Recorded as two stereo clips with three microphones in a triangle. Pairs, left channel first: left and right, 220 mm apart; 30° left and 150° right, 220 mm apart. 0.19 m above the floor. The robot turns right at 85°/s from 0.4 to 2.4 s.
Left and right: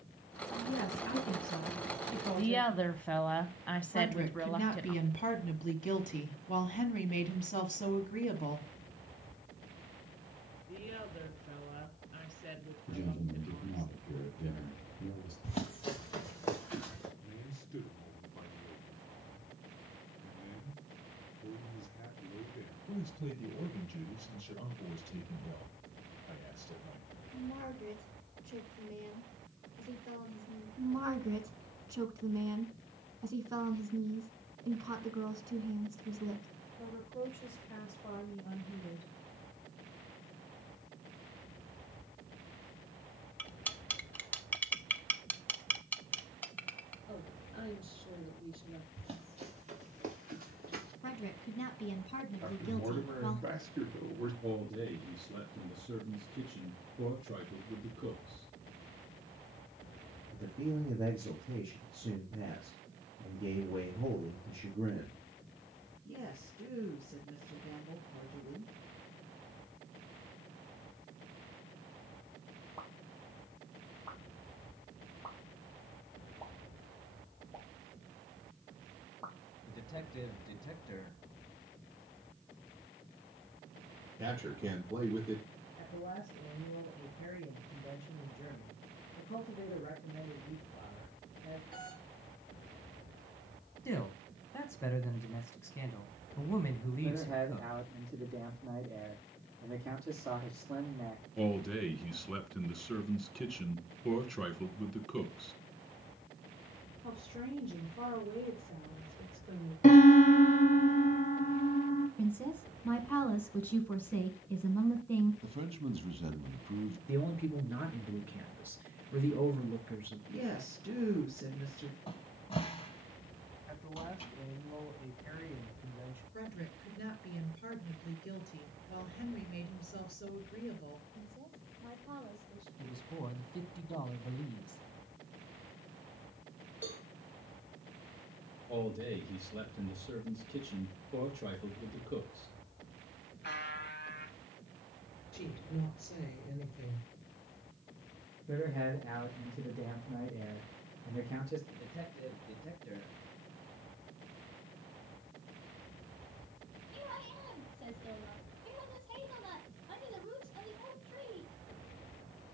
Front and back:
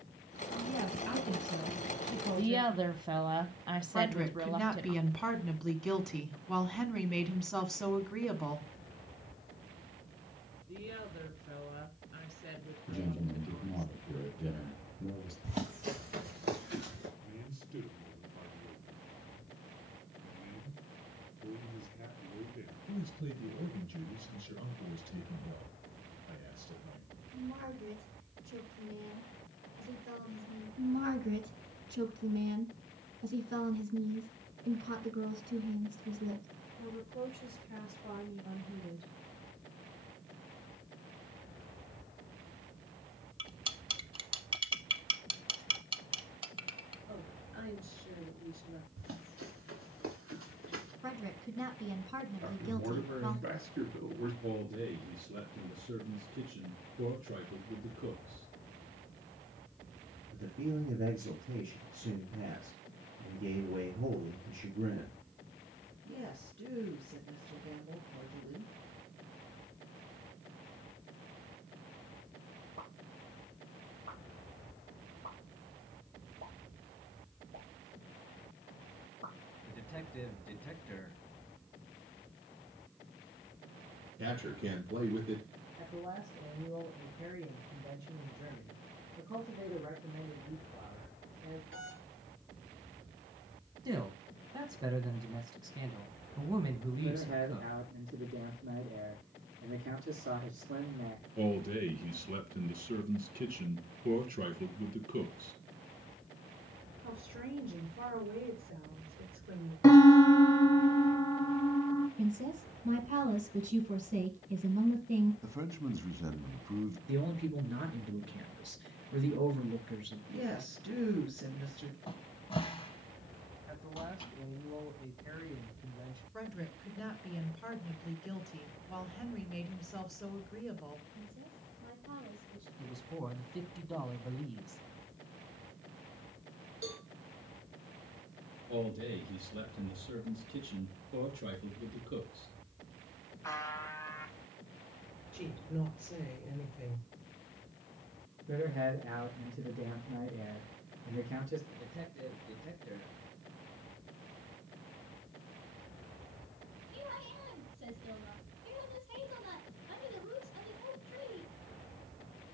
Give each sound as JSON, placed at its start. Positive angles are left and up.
{"t": 0.5, "sound": "a woman speaking", "azimuth_deg": 60, "distance_m": 4.5}
{"t": 2.4, "sound": "a woman speaking", "azimuth_deg": 160, "distance_m": 1.0}
{"t": 3.9, "sound": "a woman speaking", "azimuth_deg": 115, "distance_m": 1.5}
{"t": 10.7, "sound": "a woman speaking", "azimuth_deg": -135, "distance_m": 2.0}
{"t": 12.9, "sound": "a man speaking", "azimuth_deg": 120, "distance_m": 2.5}
{"t": 15.4, "sound": "running footsteps", "azimuth_deg": 150, "distance_m": 2.5}
{"t": 17.2, "sound": "a man speaking", "azimuth_deg": 165, "distance_m": 3.5}
{"t": 22.9, "sound": "a man speaking", "azimuth_deg": -150, "distance_m": 5.5}
{"t": 27.3, "sound": "a woman speaking", "azimuth_deg": -140, "distance_m": 3.5}
{"t": 30.8, "sound": "a woman speaking", "azimuth_deg": -160, "distance_m": 1.6}
{"t": 36.8, "sound": "a woman speaking", "azimuth_deg": 170, "distance_m": 4.0}
{"t": 43.4, "sound": "cutlery clinking", "azimuth_deg": 165, "distance_m": 0.7}
{"t": 47.1, "sound": "a woman speaking", "azimuth_deg": -155, "distance_m": 3.5}
{"t": 49.0, "sound": "running footsteps", "azimuth_deg": -155, "distance_m": 3.0}
{"t": 51.0, "sound": "a woman speaking", "azimuth_deg": 140, "distance_m": 1.6}
{"t": 52.4, "sound": "a man speaking", "azimuth_deg": -160, "distance_m": 5.0}
{"t": 54.4, "sound": "a man speaking", "azimuth_deg": -160, "distance_m": 4.0}
{"t": 60.3, "sound": "a man speaking", "azimuth_deg": -160, "distance_m": 3.5}
{"t": 66.0, "sound": "a woman speaking", "azimuth_deg": -165, "distance_m": 2.5}
{"t": 72.8, "sound": "a pop", "azimuth_deg": -175, "distance_m": 3.5}
{"t": 79.7, "sound": "a man speaking", "azimuth_deg": 95, "distance_m": 1.2}
{"t": 84.2, "sound": "a man speaking", "azimuth_deg": -170, "distance_m": 5.0}
{"t": 85.8, "sound": "a man speaking", "azimuth_deg": 145, "distance_m": 2.5}
{"t": 91.7, "sound": "a doorbell", "azimuth_deg": -135, "distance_m": 5.0}
{"t": 93.8, "sound": "a man speaking", "azimuth_deg": 155, "distance_m": 1.1}
{"t": 97.0, "sound": "a man speaking", "azimuth_deg": -165, "distance_m": 6.0}
{"t": 101.4, "sound": "a man speaking", "azimuth_deg": 180, "distance_m": 1.8}
{"t": 107.0, "sound": "a woman speaking", "azimuth_deg": -150, "distance_m": 4.0}
{"t": 109.8, "sound": "a piano", "azimuth_deg": 90, "distance_m": 1.0}
{"t": 112.2, "sound": "a woman speaking", "azimuth_deg": 170, "distance_m": 1.9}
{"t": 115.4, "sound": "a man speaking", "azimuth_deg": -90, "distance_m": 1.0}
{"t": 117.1, "sound": "a man speaking", "azimuth_deg": -170, "distance_m": 2.5}
{"t": 120.3, "sound": "a woman speaking", "azimuth_deg": -165, "distance_m": 2.5}
{"t": 122.1, "sound": "a cupboard door", "azimuth_deg": 65, "distance_m": 0.6}
{"t": 123.7, "sound": "a man speaking", "azimuth_deg": -155, "distance_m": 1.3}
{"t": 126.3, "sound": "a woman speaking", "azimuth_deg": 120, "distance_m": 2.5}
{"t": 131.1, "sound": "a woman speaking", "azimuth_deg": -170, "distance_m": 6.5}
{"t": 132.8, "sound": "a man speaking", "azimuth_deg": 120, "distance_m": 1.0}
{"t": 136.8, "sound": "a cowbell", "azimuth_deg": -170, "distance_m": 2.5}
{"t": 138.7, "sound": "a man speaking", "azimuth_deg": -170, "distance_m": 4.5}
{"t": 143.4, "sound": "a buzzer", "azimuth_deg": 100, "distance_m": 1.2}
{"t": 145.3, "sound": "a woman speaking", "azimuth_deg": 130, "distance_m": 3.0}
{"t": 148.5, "sound": "a man speaking", "azimuth_deg": -165, "distance_m": 3.0}
{"t": 151.7, "sound": "a man speaking", "azimuth_deg": -170, "distance_m": 4.0}
{"t": 156.9, "sound": "a woman speaking", "azimuth_deg": -155, "distance_m": 4.5}